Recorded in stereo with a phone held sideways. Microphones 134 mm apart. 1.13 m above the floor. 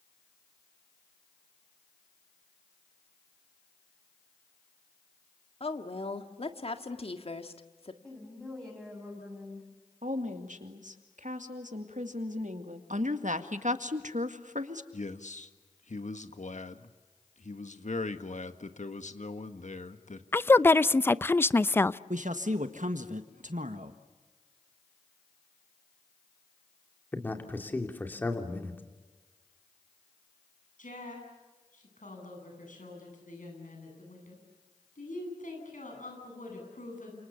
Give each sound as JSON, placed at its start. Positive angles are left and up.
{"t": 5.6, "sound": "a woman speaking", "side_deg": 45, "distance_m": 1.9}
{"t": 8.0, "sound": "a woman speaking", "side_deg": 5, "distance_m": 7.0}
{"t": 10.0, "sound": "a woman speaking", "side_deg": -70, "distance_m": 2.5}
{"t": 12.9, "sound": "a woman speaking", "side_deg": -70, "distance_m": 1.8}
{"t": 14.9, "sound": "a man speaking", "side_deg": 65, "distance_m": 1.7}
{"t": 20.3, "sound": "a woman speaking", "side_deg": 15, "distance_m": 0.6}
{"t": 22.1, "sound": "a man speaking", "side_deg": -70, "distance_m": 1.5}
{"t": 27.1, "sound": "a man speaking", "side_deg": 15, "distance_m": 3.0}
{"t": 30.8, "sound": "a woman speaking", "side_deg": 80, "distance_m": 9.5}